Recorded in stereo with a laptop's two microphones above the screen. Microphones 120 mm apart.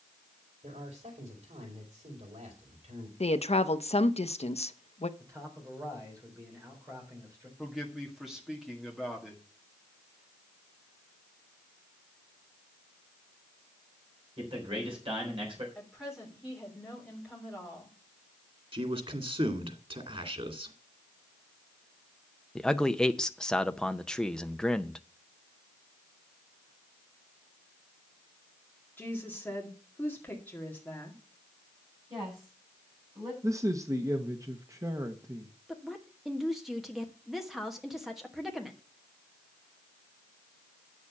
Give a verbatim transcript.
There are seconds of time that seem to last an eternity. They had traveled some distance. What the top of a rise would be an outcropping of strength. Forgive me for speaking about it. If the greatest diamond expert. At present, he had no income at all. She was consumed to ashes. The ugly apes sat upon the trees and grinned. Jesus said, "Whose picture is that?" Yes. What? This is the image of charity. But what induced you to get this house into such a predicament?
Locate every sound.
0.6 s a man speaking: 75° right (ahead or behind), 4 m
3.2 s a woman speaking: 60° left (ahead or behind), 0.7 m
5.2 s a man speaking: 25° right (ahead or behind), 3 m
7.6 s a man speaking: 5° right (ahead or behind), 1.8 m
14.4 s a man speaking: 50° right (ahead or behind), 3.5 m
15.8 s a woman speaking: 5° right (ahead or behind), 3.5 m
18.7 s a man speaking: 50° right (ahead or behind), 2 m
22.6 s a man speaking: 5° left (ahead or behind), 0.5 m
29.0 s a woman speaking: 15° left (ahead or behind), 2 m
32.1 s a woman speaking: 35° right (ahead or behind), 7 m
33.4 s a man speaking: 25° right (ahead or behind), 0.9 m
35.7 s a woman speaking: centre (ahead or behind), 1.1 m